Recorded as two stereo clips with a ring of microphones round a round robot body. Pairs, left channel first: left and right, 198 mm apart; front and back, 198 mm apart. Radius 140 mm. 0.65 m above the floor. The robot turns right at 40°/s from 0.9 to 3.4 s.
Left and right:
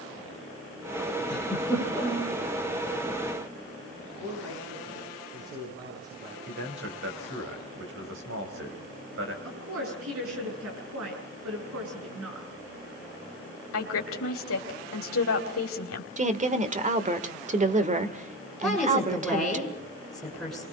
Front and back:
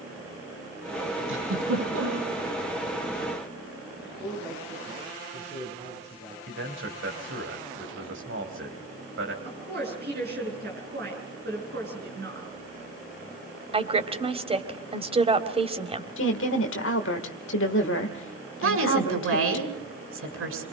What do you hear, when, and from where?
1.3 s a giggle: 165° left, 8 m; by 2.3 s 155° right, 8 m
4.1 s a man speaking: 85° right, 8 m
6.5 s a man speaking: 135° right, 4 m
9.4 s a woman speaking: 125° right, 8 m
13.7 s a woman speaking: 120° left, 3 m
16.2 s a woman speaking: 40° right, 1.9 m
18.6 s a woman speaking: straight behind, 6.5 m